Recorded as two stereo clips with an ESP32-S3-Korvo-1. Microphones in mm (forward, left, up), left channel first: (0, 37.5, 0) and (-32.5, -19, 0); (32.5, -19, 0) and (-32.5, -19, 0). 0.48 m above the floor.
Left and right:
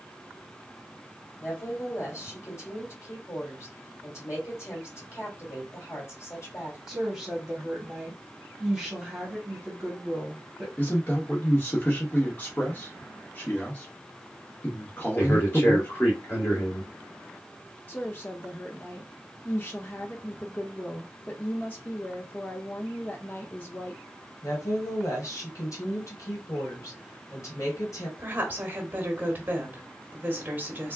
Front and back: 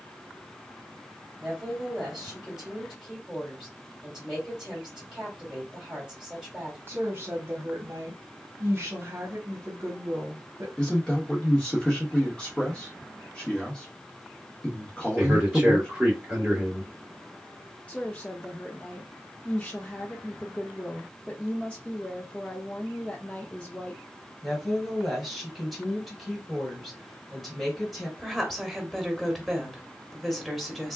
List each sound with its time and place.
1.4 s a woman speaking: 100° left, 2.5 m
6.9 s a woman speaking: 160° left, 1.5 m
10.8 s a man speaking: 55° left, 1.0 m
15.2 s a man speaking: 105° left, 2 m
17.9 s a woman speaking: 45° left, 0.7 m
24.4 s a woman speaking: 90° left, 2 m
28.2 s a woman speaking: 90° right, 1.4 m